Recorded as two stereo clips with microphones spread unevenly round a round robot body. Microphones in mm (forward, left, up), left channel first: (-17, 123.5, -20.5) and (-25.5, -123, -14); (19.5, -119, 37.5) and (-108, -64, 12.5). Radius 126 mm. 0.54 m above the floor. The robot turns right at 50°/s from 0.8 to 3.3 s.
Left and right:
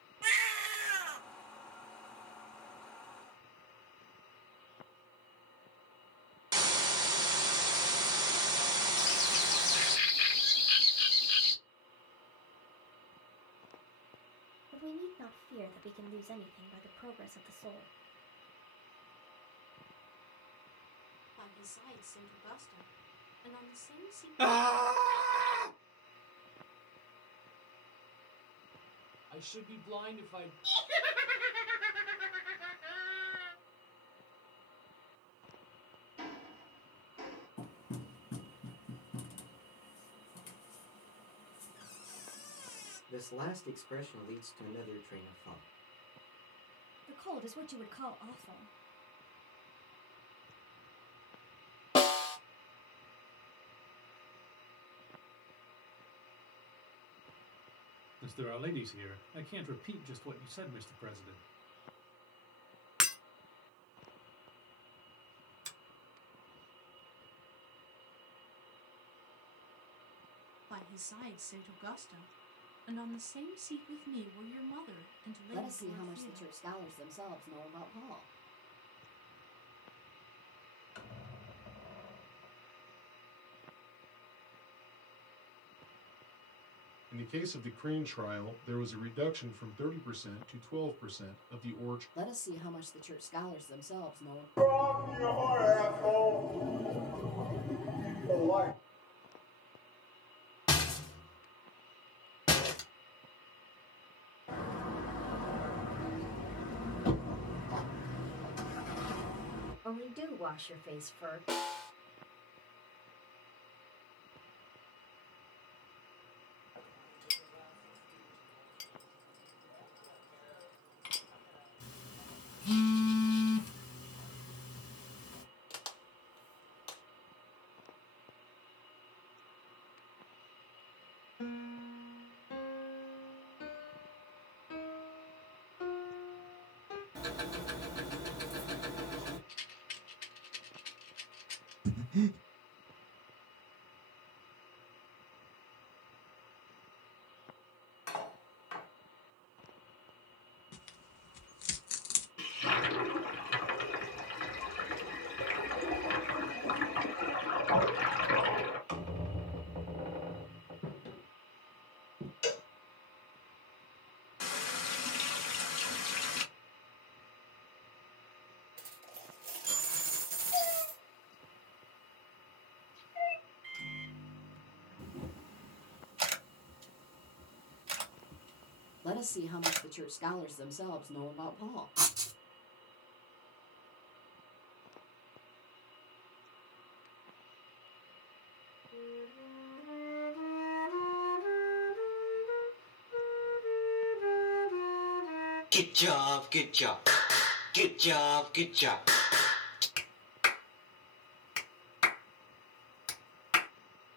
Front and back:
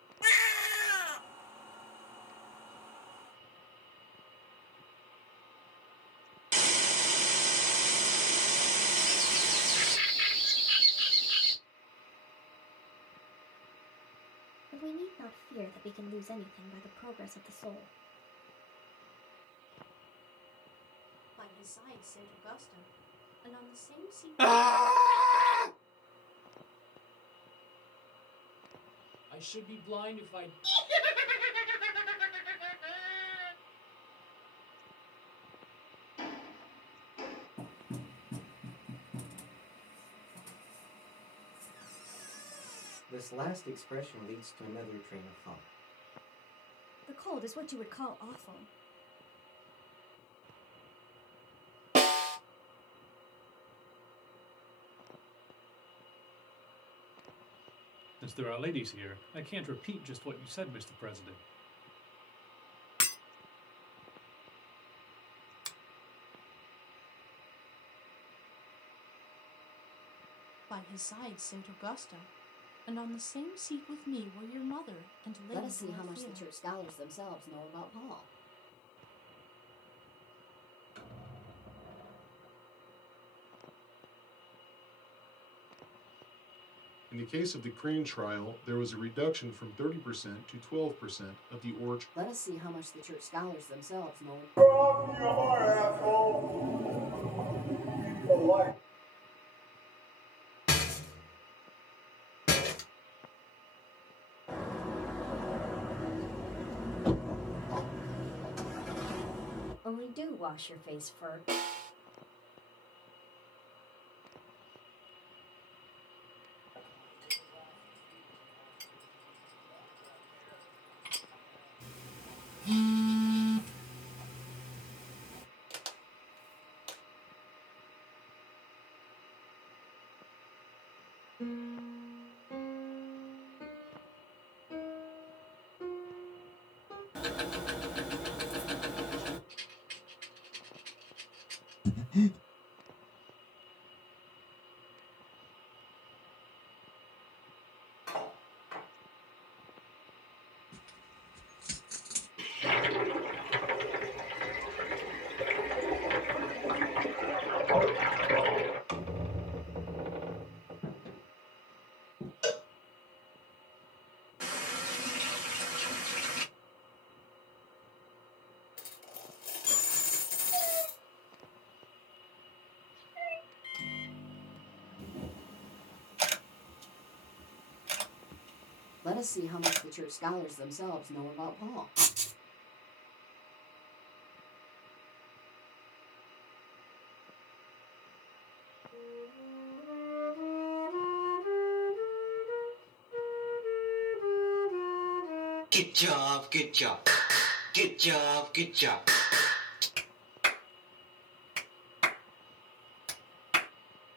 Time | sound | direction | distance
0.2 | a baby crying | 95° right | 0.6 m
6.5 | a hiss | 165° right | 0.8 m
9.0 | a bird | 120° left | 1.4 m
14.7 | a woman speaking | 75° right | 1.1 m
21.4 | a woman speaking | 35° left | 1.1 m
24.4 | a scream | 125° right | 1.0 m
29.3 | a woman speaking | 20° right | 0.9 m
30.6 | laughter | 10° right | 1.0 m
36.2 | ticking | 35° right | 1.5 m
37.6 | knocking | 50° left | 1.5 m
43.1 | a man speaking | 45° left | 1.0 m
47.1 | a woman speaking | 85° right | 0.7 m
52.0 | a snare drum | 155° left | 0.9 m
58.2 | a man speaking | 145° right | 0.7 m
63.0 | breaking glass | 5° right | 0.5 m
65.7 | a finger snap | 150° right | 1.0 m
70.7 | a woman speaking | 80° right | 0.7 m
75.5 | a woman speaking | 40° right | 0.6 m
81.0 | a squeak | 115° left | 1.3 m
87.1 | a man speaking | 120° right | 1.5 m
92.2 | a woman speaking | 120° left | 0.8 m
94.6 | a shout | 170° left | 0.6 m
100.7 | a rattle | 15° left | 0.6 m
104.5 | a door slam | 85° left | 0.8 m
109.8 | a woman speaking | 10° right | 1.0 m
111.5 | a snare drum | straight behind | 0.7 m
116.8 | a clink | 85° left | 1.3 m
121.8 | a phone buzzing | 120° left | 1.3 m
125.7 | a crack | 150° left | 1.0 m
131.4 | a piano | 55° left | 0.5 m
137.2 | ticking | 150° right | 0.8 m
139.5 | a rattle | 115° left | 0.9 m
141.8 | breathing | 60° right | 0.7 m
148.1 | cutlery clinking | 70° left | 1.0 m
150.7 | tearing paper | 70° left | 0.5 m
152.4 | a toilet flushing | 120° left | 1.7 m
158.9 | a squeak | 155° right | 0.9 m
160.8 | footsteps | 35° left | 0.9 m
162.4 | a cowbell | 105° left | 1.7 m
164.4 | a running tap | 80° left | 0.9 m
168.8 | a dropped coin | 35° right | 0.7 m
170.5 | a cat meowing | 70° left | 1.3 m
173.6 | a microwave | 75° right | 0.6 m
175.0 | a camera shutter | 155° right | 0.6 m
179.0 | a woman speaking | 45° left | 0.7 m
182.0 | writing | 165° right | 0.7 m
188.9 | a flute | 35° left | 0.6 m
195.7 | singing | 155° left | 0.7 m
200.0 | a clap | 110° left | 1.4 m